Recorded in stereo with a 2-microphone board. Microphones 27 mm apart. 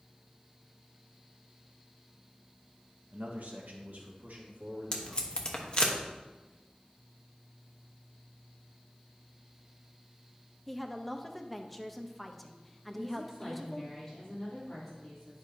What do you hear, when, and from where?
3.1 s a man speaking: 75° right (ahead or behind), 1.4 m; by 5.9 s 80° right, 3 m
4.9 s tape being pulled: 35° left (ahead or behind), 1.0 m
10.7 s a woman speaking: 5° left (ahead or behind), 0.7 m
12.9 s a woman speaking: 15° left (ahead or behind), 3 m